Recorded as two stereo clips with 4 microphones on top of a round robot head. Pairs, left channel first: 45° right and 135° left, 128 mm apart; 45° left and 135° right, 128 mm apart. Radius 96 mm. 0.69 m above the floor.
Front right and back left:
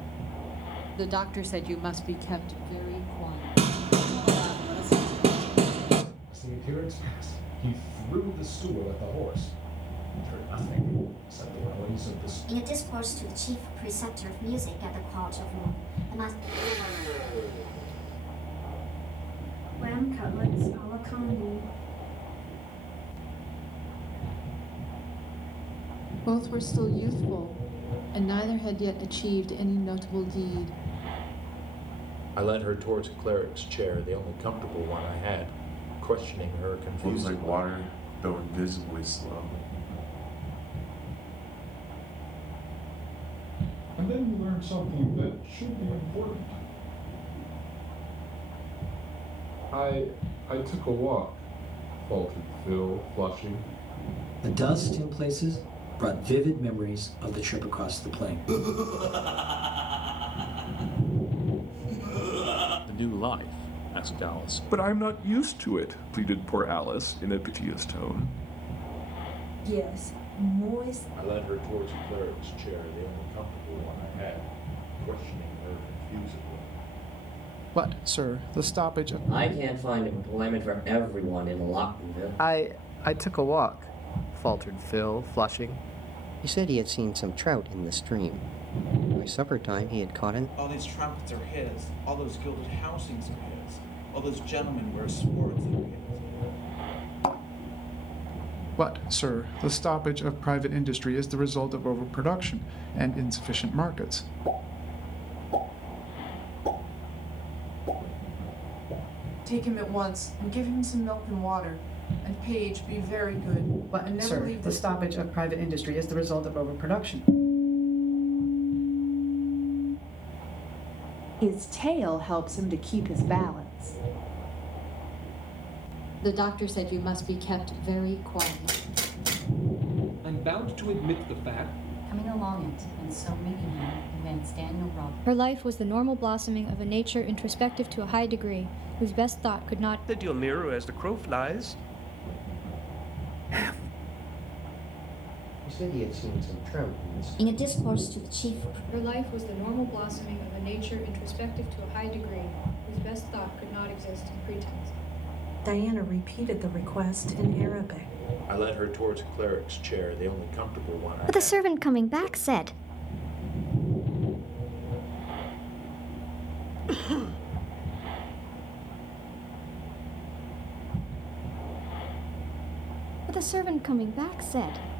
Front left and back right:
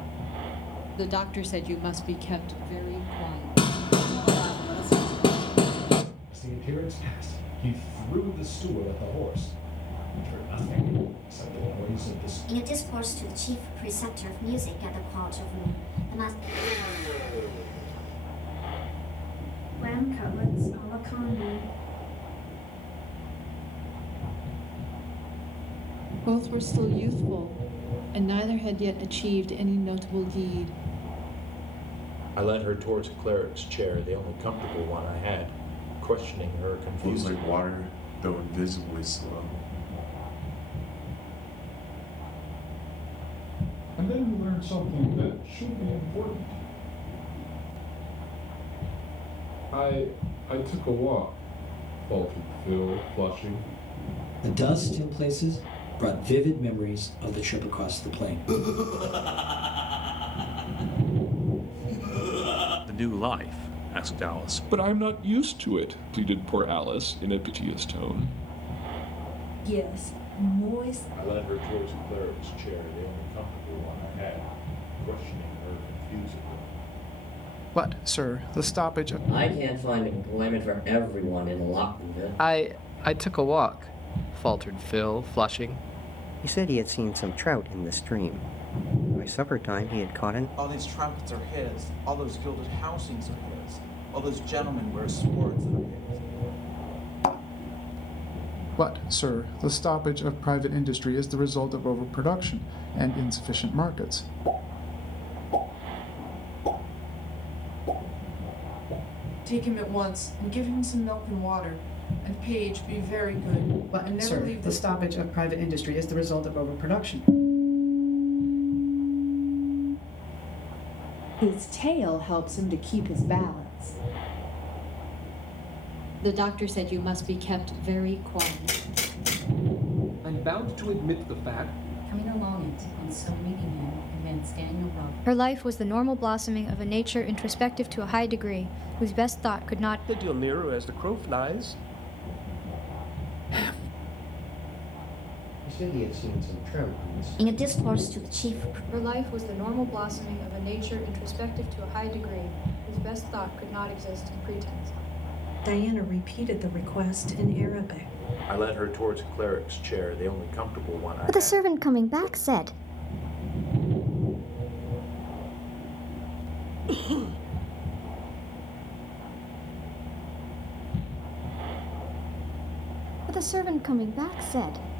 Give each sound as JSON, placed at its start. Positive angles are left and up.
{"t": 0.9, "sound": "a woman speaking", "azimuth_deg": 90, "distance_m": 1.3}
{"t": 3.6, "sound": "hammering", "azimuth_deg": 95, "distance_m": 1.1}
{"t": 6.3, "sound": "a man speaking", "azimuth_deg": 75, "distance_m": 3.5}
{"t": 12.5, "sound": "a woman speaking", "azimuth_deg": 70, "distance_m": 6.5}
{"t": 16.4, "sound": "a blender", "azimuth_deg": 85, "distance_m": 5.0}
{"t": 19.8, "sound": "a woman speaking", "azimuth_deg": 70, "distance_m": 8.5}
{"t": 26.3, "sound": "a woman speaking", "azimuth_deg": -100, "distance_m": 1.4}
{"t": 32.4, "sound": "a man speaking", "azimuth_deg": -175, "distance_m": 2.5}
{"t": 37.0, "sound": "a man speaking", "azimuth_deg": 60, "distance_m": 4.5}
{"t": 44.0, "sound": "a man speaking", "azimuth_deg": 95, "distance_m": 4.0}
{"t": 49.7, "sound": "a man speaking", "azimuth_deg": 75, "distance_m": 2.5}
{"t": 54.4, "sound": "a man speaking", "azimuth_deg": 75, "distance_m": 7.5}
{"t": 58.5, "sound": "laughter", "azimuth_deg": 90, "distance_m": 6.5}
{"t": 62.9, "sound": "a man speaking", "azimuth_deg": -50, "distance_m": 0.7}
{"t": 64.7, "sound": "a man speaking", "azimuth_deg": -110, "distance_m": 0.8}
{"t": 69.7, "sound": "a woman speaking", "azimuth_deg": 70, "distance_m": 3.5}
{"t": 71.2, "sound": "a man speaking", "azimuth_deg": 85, "distance_m": 9.0}
{"t": 77.8, "sound": "a man speaking", "azimuth_deg": 130, "distance_m": 0.8}
{"t": 79.3, "sound": "a man speaking", "azimuth_deg": 70, "distance_m": 9.5}
{"t": 82.4, "sound": "a man speaking", "azimuth_deg": -30, "distance_m": 0.5}
{"t": 86.4, "sound": "a man speaking", "azimuth_deg": 110, "distance_m": 0.5}
{"t": 90.6, "sound": "a woman speaking", "azimuth_deg": -75, "distance_m": 3.5}
{"t": 97.2, "sound": "a thud", "azimuth_deg": 5, "distance_m": 1.6}
{"t": 98.8, "sound": "a man speaking", "azimuth_deg": 35, "distance_m": 1.3}
{"t": 104.5, "sound": "a pop", "azimuth_deg": 90, "distance_m": 10.0}
{"t": 109.5, "sound": "a woman speaking", "azimuth_deg": 70, "distance_m": 6.0}
{"t": 113.9, "sound": "a man speaking", "azimuth_deg": 55, "distance_m": 4.0}
{"t": 117.3, "sound": "a guitar", "azimuth_deg": -85, "distance_m": 1.6}
{"t": 121.4, "sound": "a woman speaking", "azimuth_deg": 50, "distance_m": 1.1}
{"t": 126.2, "sound": "a woman speaking", "azimuth_deg": -100, "distance_m": 2.5}
{"t": 128.4, "sound": "a gunshot", "azimuth_deg": 80, "distance_m": 4.0}
{"t": 130.2, "sound": "a man speaking", "azimuth_deg": 165, "distance_m": 1.8}
{"t": 132.1, "sound": "a woman speaking", "azimuth_deg": -140, "distance_m": 4.0}
{"t": 135.3, "sound": "a woman speaking", "azimuth_deg": 130, "distance_m": 0.9}
{"t": 140.1, "sound": "a man speaking", "azimuth_deg": -140, "distance_m": 1.0}
{"t": 143.5, "sound": "whispering", "azimuth_deg": 75, "distance_m": 0.8}
{"t": 145.7, "sound": "a man speaking", "azimuth_deg": 45, "distance_m": 3.0}
{"t": 147.4, "sound": "a woman speaking", "azimuth_deg": -60, "distance_m": 1.2}
{"t": 148.9, "sound": "a woman speaking", "azimuth_deg": -70, "distance_m": 4.0}
{"t": 155.7, "sound": "a woman speaking", "azimuth_deg": 60, "distance_m": 2.5}
{"t": 158.5, "sound": "a man speaking", "azimuth_deg": 120, "distance_m": 2.5}
{"t": 161.3, "sound": "a woman speaking", "azimuth_deg": -140, "distance_m": 0.5}
{"t": 166.9, "sound": "a cough", "azimuth_deg": -145, "distance_m": 1.3}
{"t": 173.3, "sound": "a woman speaking", "azimuth_deg": 175, "distance_m": 0.8}